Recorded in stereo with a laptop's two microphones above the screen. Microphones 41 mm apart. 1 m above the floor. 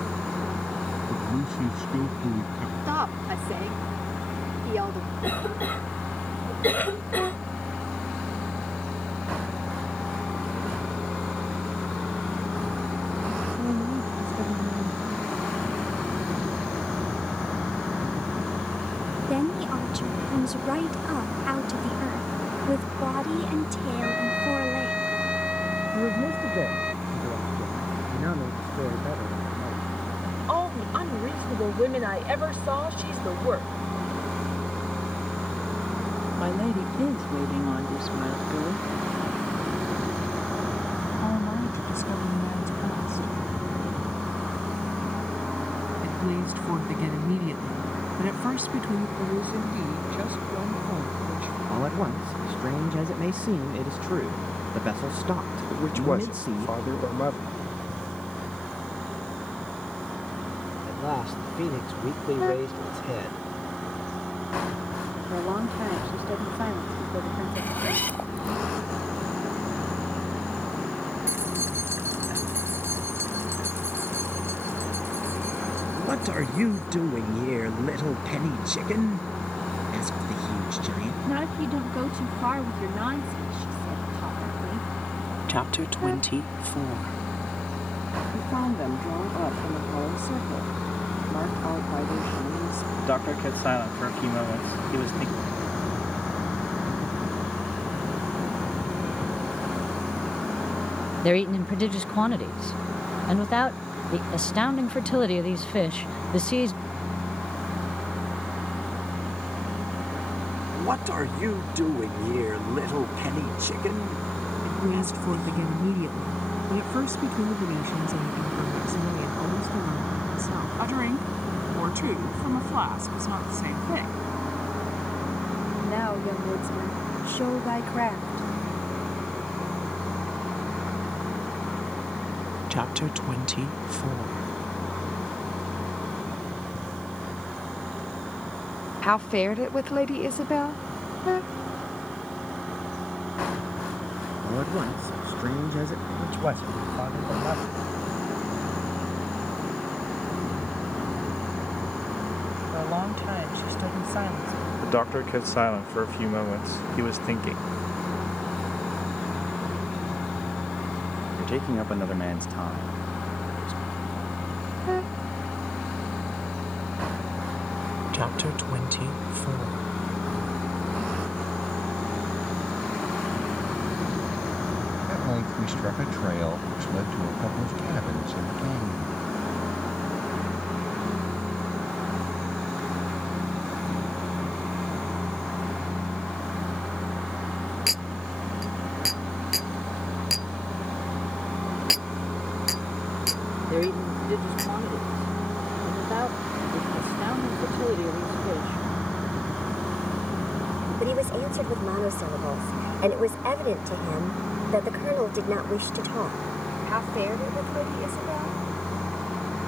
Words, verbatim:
Lucy skillfully kept... Stop, I say, he yelled. Then the archer comes right up out of the earth, with body and tail and four legs. You have missed a bit, you now know the story better. All the unreasonable women I ever saw, she's the worst. My lady is waiting on you, Smileful. All night to discover the man's past. It blazed forth again immediately, but at first between there is indeed just one point which... All at once, strange as it may seem, it is true. The vessel stopped. Which was it, father or mother? At last, the phoenix weakly raised its head. For a long time, she stood in silence before the princess. What are you doing here, little penny chicken? Asked the huge giant. Not if you don't go too far with your nonsense, she said tolerantly. Chapter twenty-four. We found them drawn up in a hollow circle, marked out by their shining. The doctor kept silent for a few moments. He was thinking. They're eaten in prodigious quantities, and without the astounding fertility of these fish, the seas... What are you doing here, little penny chicken? It blazed forth again immediately, but at first between the Venetians and the Emperor Maximilian almost alone by himself. A drink, or two, from a flask is not the same thing. Now, young woodsman, show thy craft. Chapter twenty-four. How fared it with Lady Isabel? Huh? All at once, strange as it... Which was it, father or mother? For a long time, she stood in silence. The doctor kept silent for a few moments. He was thinking. You're taking up another man's time. Huh? Chapter twenty-four. At length we struck a trail which led to a couple of cabins in the canyon. They're eating prodigious quantities, and without the astounding fertility of these fish. But he was answered with monosyllables, and it was evident to him that the colonel did not wish to talk. How fared it with Lady Isabel?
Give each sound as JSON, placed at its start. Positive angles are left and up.
{"t": 1.1, "sound": "a man speaking", "side_deg": -15}
{"t": 2.9, "sound": "a woman speaking", "side_deg": -70}
{"t": 5.2, "sound": "a cough", "side_deg": 50}
{"t": 13.6, "sound": "a woman speaking", "side_deg": -70}
{"t": 19.3, "sound": "a woman speaking", "side_deg": -10}
{"t": 24.0, "sound": "a trumpet", "side_deg": -30}
{"t": 25.9, "sound": "a man speaking", "side_deg": -55}
{"t": 30.2, "sound": "a woman speaking", "side_deg": -35}
{"t": 36.4, "sound": "a woman speaking", "side_deg": -20}
{"t": 41.2, "sound": "a woman speaking", "side_deg": 85}
{"t": 46.0, "sound": "a woman speaking", "side_deg": -40}
{"t": 49.2, "sound": "a woman speaking", "side_deg": -40}
{"t": 51.7, "sound": "a man speaking", "side_deg": -35}
{"t": 55.7, "sound": "a man speaking", "side_deg": 80}
{"t": 60.9, "sound": "a man speaking", "side_deg": 15}
{"t": 65.3, "sound": "a woman speaking", "side_deg": -50}
{"t": 67.5, "sound": "a zipper", "side_deg": 45}
{"t": 71.3, "sound": "keys jangling", "side_deg": -80}
{"t": 75.9, "sound": "a man speaking", "side_deg": -20}
{"t": 81.3, "sound": "a woman speaking", "side_deg": -35}
{"t": 85.4, "sound": "a woman speaking", "side_deg": 45}
{"t": 88.3, "sound": "a woman speaking", "side_deg": 75}
{"t": 93.0, "sound": "a man speaking", "side_deg": 50}
{"t": 101.2, "sound": "a man speaking", "side_deg": 25}
{"t": 110.8, "sound": "a man speaking", "side_deg": -70}
{"t": 114.6, "sound": "a woman speaking", "side_deg": -80}
{"t": 120.8, "sound": "a woman speaking", "side_deg": -75}
{"t": 125.8, "sound": "a woman speaking", "side_deg": 60}
{"t": 132.7, "sound": "a woman speaking", "side_deg": -20}
{"t": 139.0, "sound": "a woman speaking", "side_deg": 30}
{"t": 144.4, "sound": "a man speaking", "side_deg": -70}
{"t": 146.1, "sound": "a man speaking", "side_deg": -50}
{"t": 152.7, "sound": "a woman speaking", "side_deg": -70}
{"t": 154.8, "sound": "a man speaking", "side_deg": 75}
{"t": 161.4, "sound": "a man speaking", "side_deg": 35}
{"t": 168.1, "sound": "a woman speaking", "side_deg": -50}
{"t": 175.1, "sound": "a man speaking", "side_deg": -15}
{"t": 187.9, "sound": "a clink", "side_deg": -5}
{"t": 193.7, "sound": "a man speaking", "side_deg": -60}
{"t": 201.0, "sound": "a woman speaking", "side_deg": -80}
{"t": 206.9, "sound": "a woman speaking", "side_deg": -85}